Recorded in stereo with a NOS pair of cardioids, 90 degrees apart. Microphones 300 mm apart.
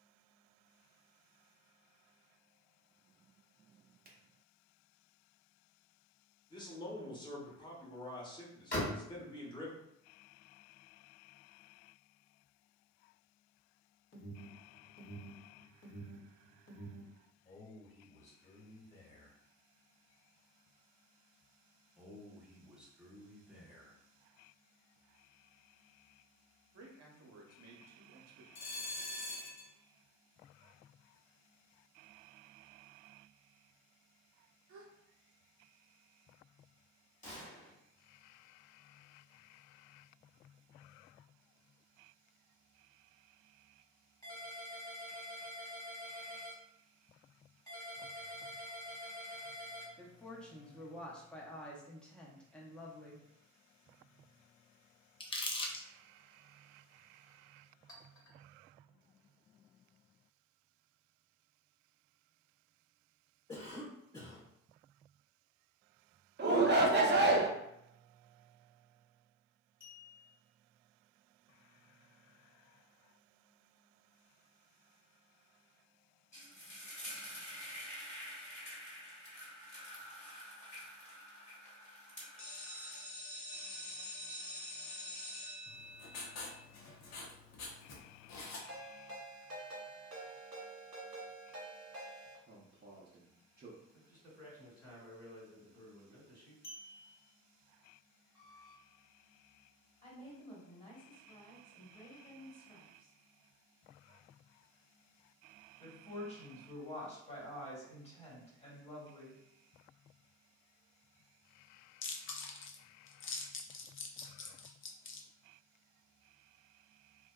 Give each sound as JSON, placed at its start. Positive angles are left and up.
{"t": 4.0, "sound": "a finger snap", "azimuth_deg": -30, "distance_m": 0.7}
{"t": 6.5, "sound": "a man speaking", "azimuth_deg": 15, "distance_m": 0.9}
{"t": 8.7, "sound": "a door slam", "azimuth_deg": 30, "distance_m": 1.4}
{"t": 14.1, "sound": "an alarm", "azimuth_deg": 45, "distance_m": 0.9}
{"t": 17.4, "sound": "a man speaking", "azimuth_deg": 25, "distance_m": 1.3}
{"t": 22.0, "sound": "a man speaking", "azimuth_deg": 0, "distance_m": 0.8}
{"t": 26.7, "sound": "a man speaking", "azimuth_deg": -55, "distance_m": 0.8}
{"t": 28.6, "sound": "a bell", "azimuth_deg": 65, "distance_m": 0.8}
{"t": 34.7, "sound": "a gasp", "azimuth_deg": -50, "distance_m": 0.6}
{"t": 37.2, "sound": "a gunshot", "azimuth_deg": 25, "distance_m": 1.4}
{"t": 44.2, "sound": "a ringtone", "azimuth_deg": 10, "distance_m": 1.3}
{"t": 50.0, "sound": "a woman speaking", "azimuth_deg": 5, "distance_m": 0.8}
{"t": 55.2, "sound": "crumpling", "azimuth_deg": 20, "distance_m": 0.5}
{"t": 57.9, "sound": "a clink", "azimuth_deg": 15, "distance_m": 1.2}
{"t": 63.5, "sound": "a cough", "azimuth_deg": 15, "distance_m": 0.7}
{"t": 66.4, "sound": "a shout", "azimuth_deg": -35, "distance_m": 0.7}
{"t": 69.8, "sound": "a clink", "azimuth_deg": 30, "distance_m": 1.4}
{"t": 76.3, "sound": "frying", "azimuth_deg": 25, "distance_m": 1.4}
{"t": 82.4, "sound": "a bell", "azimuth_deg": 40, "distance_m": 1.2}
{"t": 85.7, "sound": "writing", "azimuth_deg": 65, "distance_m": 0.7}
{"t": 88.7, "sound": "a ringtone", "azimuth_deg": -55, "distance_m": 1.2}
{"t": 92.5, "sound": "a man speaking", "azimuth_deg": -35, "distance_m": 0.6}
{"t": 93.9, "sound": "a man speaking", "azimuth_deg": 15, "distance_m": 1.4}
{"t": 96.6, "sound": "a clink", "azimuth_deg": 35, "distance_m": 1.3}
{"t": 98.3, "sound": "a squeak", "azimuth_deg": 5, "distance_m": 1.2}
{"t": 100.0, "sound": "a woman speaking", "azimuth_deg": 20, "distance_m": 1.3}
{"t": 105.8, "sound": "a woman speaking", "azimuth_deg": 20, "distance_m": 1.4}
{"t": 112.0, "sound": "chewing", "azimuth_deg": 40, "distance_m": 0.5}